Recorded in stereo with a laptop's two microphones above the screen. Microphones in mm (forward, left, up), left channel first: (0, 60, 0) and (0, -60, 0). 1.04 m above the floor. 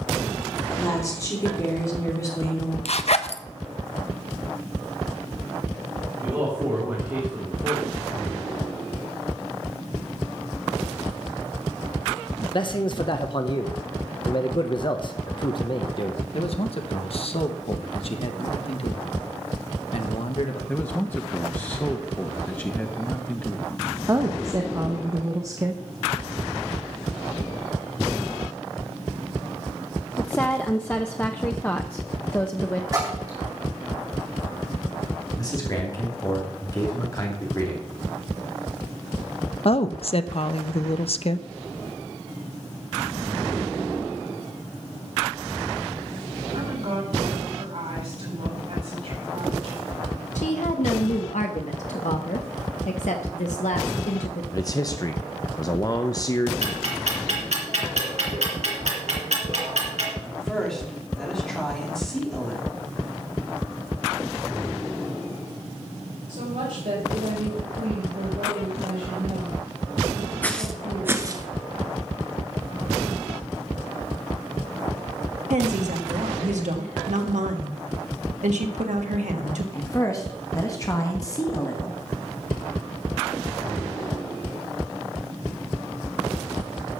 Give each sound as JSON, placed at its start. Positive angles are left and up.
{"t": 0.7, "sound": "a woman speaking", "side_deg": 25, "distance_m": 2.5}
{"t": 2.9, "sound": "a zipper", "side_deg": 60, "distance_m": 0.6}
{"t": 6.2, "sound": "a man speaking", "side_deg": -25, "distance_m": 3.0}
{"t": 12.5, "sound": "a man speaking", "side_deg": 40, "distance_m": 1.0}
{"t": 16.3, "sound": "a man speaking", "side_deg": 55, "distance_m": 1.3}
{"t": 20.7, "sound": "a man speaking", "side_deg": 15, "distance_m": 1.0}
{"t": 24.1, "sound": "a woman speaking", "side_deg": -25, "distance_m": 0.7}
{"t": 30.2, "sound": "a woman speaking", "side_deg": 15, "distance_m": 0.9}
{"t": 32.9, "sound": "a splash", "side_deg": -30, "distance_m": 3.0}
{"t": 35.4, "sound": "a man speaking", "side_deg": 30, "distance_m": 2.5}
{"t": 39.6, "sound": "a woman speaking", "side_deg": 55, "distance_m": 0.6}
{"t": 46.5, "sound": "a woman speaking", "side_deg": -60, "distance_m": 7.0}
{"t": 50.4, "sound": "a woman speaking", "side_deg": 85, "distance_m": 0.9}
{"t": 54.5, "sound": "a man speaking", "side_deg": 30, "distance_m": 0.5}
{"t": 56.6, "sound": "ticking", "side_deg": -65, "distance_m": 3.0}
{"t": 60.2, "sound": "a woman speaking", "side_deg": 5, "distance_m": 3.0}
{"t": 66.3, "sound": "a woman speaking", "side_deg": -85, "distance_m": 4.0}
{"t": 70.4, "sound": "footsteps", "side_deg": 15, "distance_m": 1.0}
{"t": 75.5, "sound": "a woman speaking", "side_deg": -80, "distance_m": 1.6}
{"t": 79.7, "sound": "a woman speaking", "side_deg": 30, "distance_m": 1.3}